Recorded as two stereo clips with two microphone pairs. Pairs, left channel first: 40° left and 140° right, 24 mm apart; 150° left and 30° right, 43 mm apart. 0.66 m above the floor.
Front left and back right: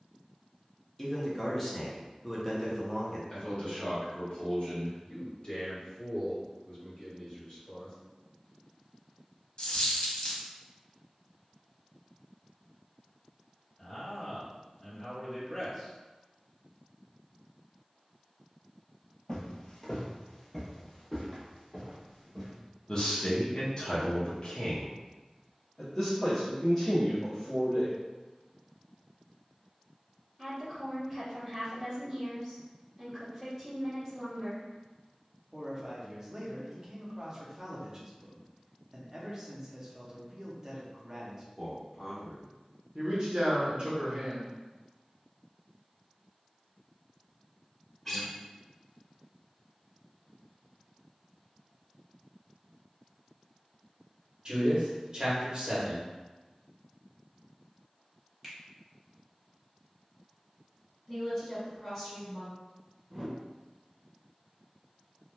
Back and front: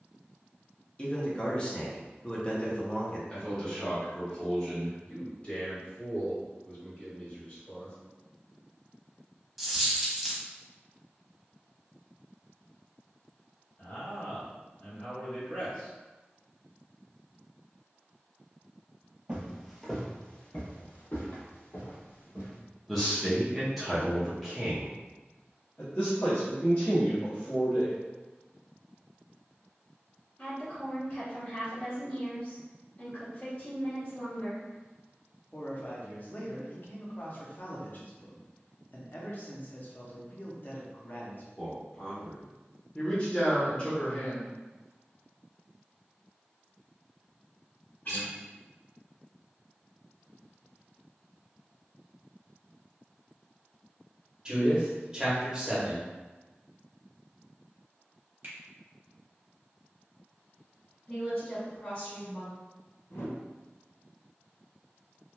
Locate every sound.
1.0 s a man speaking: 100° left, 0.7 m
3.3 s a man speaking: 75° left, 1.5 m
5.1 s a man speaking: 90° left, 1.8 m
9.6 s a dropped coin: 45° left, 0.6 m
13.8 s a man speaking: 130° left, 1.7 m
19.3 s footsteps: 25° left, 0.8 m; by 22.6 s 130° left, 1.6 m
22.9 s a man speaking: 60° left, 0.6 m
25.8 s a man speaking: 95° left, 0.8 m
30.4 s a woman speaking: 140° left, 1.1 m
35.5 s a man speaking: 165° left, 0.7 m
41.6 s a man speaking: 130° left, 1.3 m
43.0 s a man speaking: 155° right, 0.7 m
48.0 s a guitar: 115° left, 1.7 m
54.5 s a man speaking: 95° right, 1.0 m
58.4 s a finger snap: 60° right, 1.0 m
61.1 s a woman speaking: 95° left, 1.8 m
63.1 s a whoosh: 140° left, 1.7 m